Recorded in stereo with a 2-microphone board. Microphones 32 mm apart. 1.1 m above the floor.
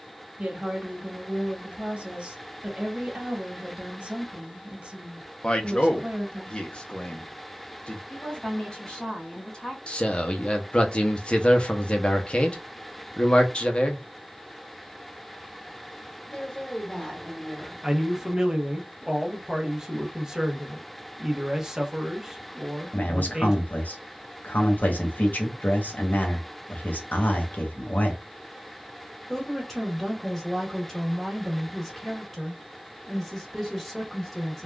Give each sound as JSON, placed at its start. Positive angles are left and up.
{"t": 0.4, "sound": "a woman speaking", "side_deg": -40, "distance_m": 1.3}
{"t": 5.4, "sound": "a man speaking", "side_deg": 35, "distance_m": 0.7}
{"t": 8.1, "sound": "a woman speaking", "side_deg": 25, "distance_m": 1.8}
{"t": 9.9, "sound": "a man speaking", "side_deg": 35, "distance_m": 0.6}
{"t": 16.3, "sound": "a woman speaking", "side_deg": 25, "distance_m": 1.6}
{"t": 17.8, "sound": "a man speaking", "side_deg": -20, "distance_m": 0.8}
{"t": 22.9, "sound": "a man speaking", "side_deg": 75, "distance_m": 0.9}
{"t": 29.3, "sound": "a woman speaking", "side_deg": 5, "distance_m": 1.3}